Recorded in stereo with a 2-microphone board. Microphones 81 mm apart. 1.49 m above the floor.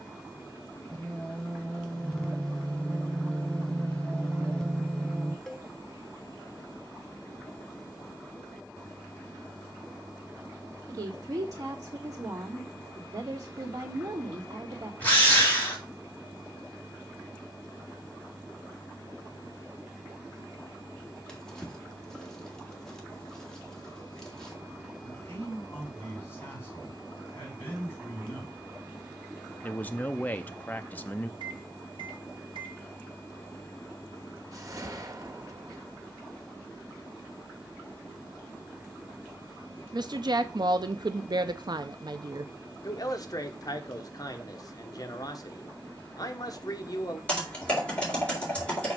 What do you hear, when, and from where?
0.9 s singing: 10° left (ahead or behind), 1.2 m
5.5 s a cowbell: 10° left (ahead or behind), 1.0 m
10.9 s a woman speaking: 50° right (ahead or behind), 3 m
15.0 s a drill: 20° left (ahead or behind), 5 m
21.3 s a drawer: 10° left (ahead or behind), 1.9 m
25.0 s a man speaking: 25° left (ahead or behind), 6 m
29.6 s a man speaking: 20° left (ahead or behind), 0.7 m
31.4 s a microwave: 75° right (ahead or behind), 1.3 m
34.5 s a whoosh: 40° right (ahead or behind), 1.4 m
39.9 s a woman speaking: 60° right (ahead or behind), 0.6 m
42.8 s a man speaking: 45° left (ahead or behind), 1.2 m
47.3 s typing on a keyboard: 15° left (ahead or behind), 4 m